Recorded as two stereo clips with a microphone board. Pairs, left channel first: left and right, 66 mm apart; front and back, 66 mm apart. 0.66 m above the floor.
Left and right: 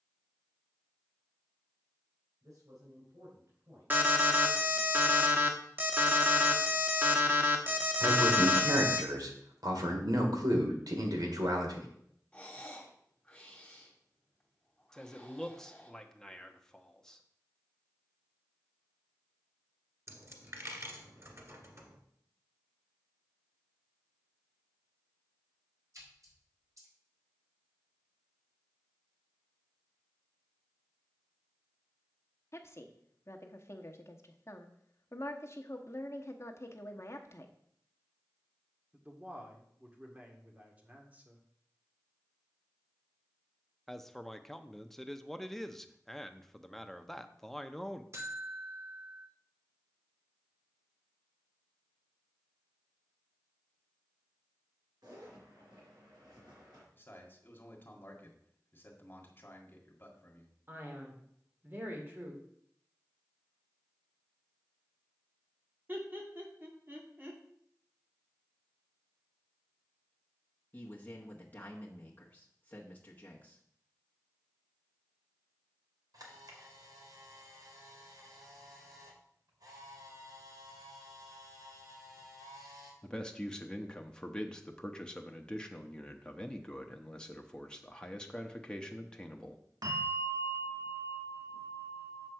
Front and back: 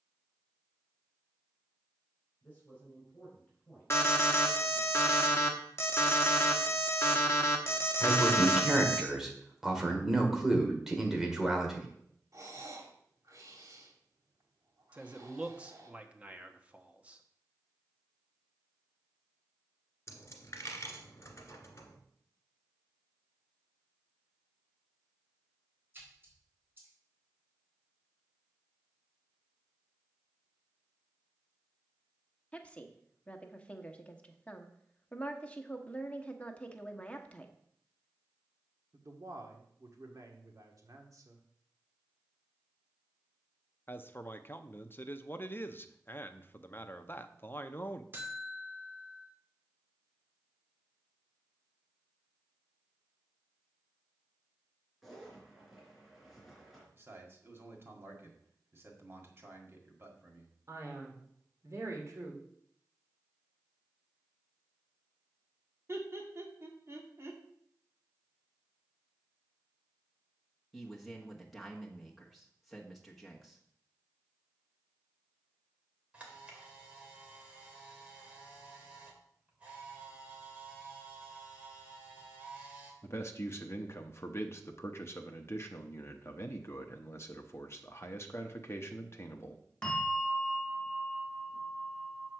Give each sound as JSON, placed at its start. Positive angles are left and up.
{"t": 2.4, "sound": "a man speaking", "azimuth_deg": -60, "distance_m": 4.0}
{"t": 3.9, "sound": "an alarm", "azimuth_deg": -40, "distance_m": 1.2}
{"t": 8.0, "sound": "a man speaking", "azimuth_deg": -95, "distance_m": 1.8}
{"t": 12.3, "sound": "breathing", "azimuth_deg": 160, "distance_m": 2.0}
{"t": 14.9, "sound": "a man speaking", "azimuth_deg": 160, "distance_m": 0.8}
{"t": 20.1, "sound": "a dropped coin", "azimuth_deg": -45, "distance_m": 1.6}
{"t": 25.9, "sound": "a splash", "azimuth_deg": -120, "distance_m": 4.0}
{"t": 32.5, "sound": "a woman speaking", "azimuth_deg": 65, "distance_m": 1.0}
{"t": 38.9, "sound": "a man speaking", "azimuth_deg": -155, "distance_m": 1.6}
{"t": 43.9, "sound": "a man speaking", "azimuth_deg": 5, "distance_m": 0.6}
{"t": 48.1, "sound": "a buzzer", "azimuth_deg": -125, "distance_m": 2.5}
{"t": 55.0, "sound": "a zipper", "azimuth_deg": -90, "distance_m": 3.5}
{"t": 57.0, "sound": "a man speaking", "azimuth_deg": 140, "distance_m": 1.7}
{"t": 60.7, "sound": "a man speaking", "azimuth_deg": -145, "distance_m": 2.0}
{"t": 65.9, "sound": "laughter", "azimuth_deg": -140, "distance_m": 1.9}
{"t": 70.7, "sound": "a man speaking", "azimuth_deg": 90, "distance_m": 1.2}
{"t": 76.1, "sound": "a camera shutter", "azimuth_deg": -110, "distance_m": 2.5}
{"t": 83.0, "sound": "a man speaking", "azimuth_deg": 15, "distance_m": 0.7}
{"t": 89.8, "sound": "a bell", "azimuth_deg": -75, "distance_m": 2.5}